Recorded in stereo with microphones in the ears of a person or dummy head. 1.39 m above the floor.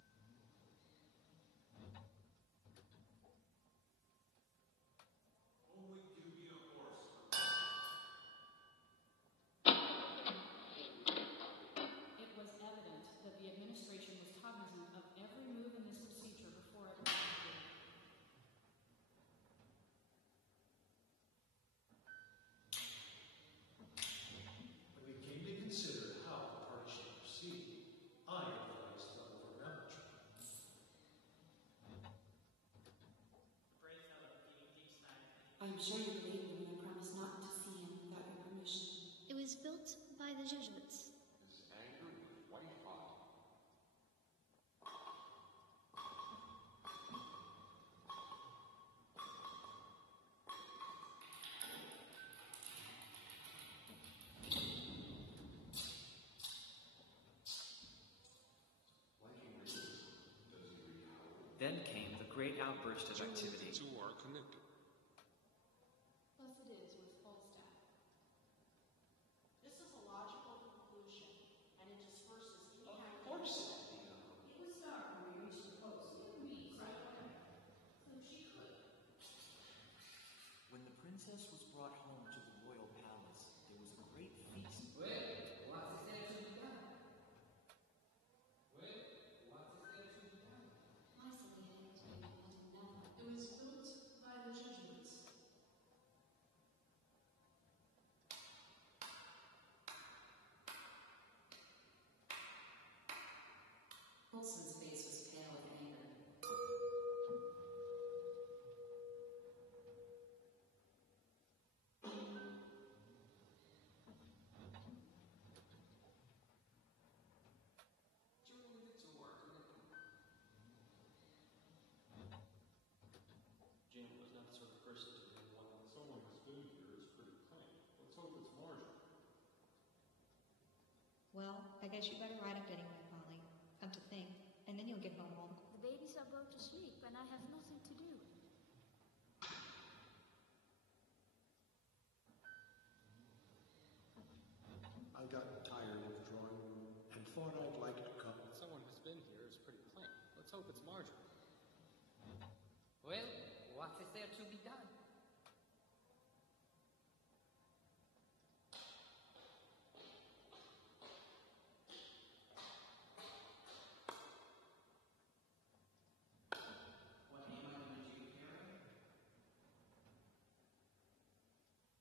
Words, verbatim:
I'm sure you believe me when I promise not to see him without your permission. It was built by the Jesuits. His anger was white hot. Then came the great outburst of activity. Two are connected. Thus it is with Falstaff. This is a logical conclusion, and it disperses any kind of... Of course. It was dark when we reached the coast. It would be right away. So she could. When the princess was brought home to the royal palace, there was a great feast. Wait, what's the statue of God? Wait, what's the statue of God? Isolated and another. It was built by the Jesuits. Wilson's face was pale with anger. Jane was not the sort of person to be one. Someone who's food here is pretty plain. Let's hope it's Marjorie. Well, I guess you better ride up anyway, Polly. Come to think, and then you'll get home. The babies are both asleep, and I have nothing to do. I got tired of the drawing room and thought I'd like to come. Someone who's been here is pretty plain. Let's hope it's Marjorie. Well, what is there to be done?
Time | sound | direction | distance
5.7 | a man speaking | 45° right (ahead or behind) | 3.5 m
7.3 | a chime | 75° right (ahead or behind) | 3.5 m
9.7 | a door slam | 35° left (ahead or behind) | 0.7 m
12.2 | a woman speaking | 35° left (ahead or behind) | 1.1 m
17.1 | a clap | 70° left (ahead or behind) | 1.9 m
22.7 | a finger snap | 75° left (ahead or behind) | 1.7 m
24.9 | a man speaking | 65° left (ahead or behind) | 2.5 m
30.4 | keys jangling | 5° left (ahead or behind) | 2 m
33.7 | a man speaking | 75° left (ahead or behind) | 2.5 m
35.6 | a woman speaking | 30° right (ahead or behind) | 2 m
39.3 | a woman speaking | 40° right (ahead or behind) | 0.8 m
41.4 | a man speaking | 15° right (ahead or behind) | 1.4 m
44.8 | knocking | 10° left (ahead or behind) | 1.4 m
51.2 | typing on a keyboard | 80° right | 3 m
54.2 | chewing | 25° left (ahead or behind) | 5 m
59.2 | a man speaking | 35° left (ahead or behind) | 5 m
61.6 | a man speaking | 50° left (ahead or behind) | 0.9 m
63.1 | a man speaking | 40° right (ahead or behind) | 0.7 m
66.4 | a woman speaking | 20° left (ahead or behind) | 1.7 m
69.6 | a woman speaking | 25° left (ahead or behind) | 3 m
72.9 | a man speaking | 10° left (ahead or behind) | 3.5 m
74.5 | a woman speaking | 45° left (ahead or behind) | 4 m
76.1 | a woman speaking | 65° left (ahead or behind) | 1.8 m
79.2 | crushing | 5° right (ahead or behind) | 5.5 m
80.7 | a man speaking | 45° left (ahead or behind) | 1.0 m
84.9 | a man speaking | 50° right (ahead or behind) | 2.0 m
88.7 | a man speaking | 20° right (ahead or behind) | 5.5 m
91.2 | a woman speaking | 65° right (ahead or behind) | 5.5 m
93.2 | a woman speaking | 70° right (ahead or behind) | 5.5 m
98.3 | a clap | 40° right (ahead or behind) | 2.0 m
104.3 | a woman speaking | 60° right (ahead or behind) | 2.5 m
106.4 | a clink | 50° right (ahead or behind) | 1.5 m
112.0 | a snare drum | 15° left (ahead or behind) | 5.5 m
118.5 | a man speaking | 30° left (ahead or behind) | 4 m
123.9 | a man speaking | 35° right (ahead or behind) | 2.5 m
125.7 | a man speaking | 20° left (ahead or behind) | 1.7 m
131.3 | a woman speaking | 35° left (ahead or behind) | 1.0 m
135.7 | a woman speaking | 70° left (ahead or behind) | 0.7 m
139.4 | snoring | 70° left (ahead or behind) | 4.5 m
145.1 | a man speaking | 75° left (ahead or behind) | 1.4 m
148.4 | a man speaking | 20° right (ahead or behind) | 0.8 m
153.0 | a man speaking | 5° left (ahead or behind) | 1.0 m
158.7 | footsteps | 50° right (ahead or behind) | 3 m
164.1 | chopping | centre (ahead or behind) | 0.6 m
167.3 | a woman speaking | 70° right (ahead or behind) | 2.5 m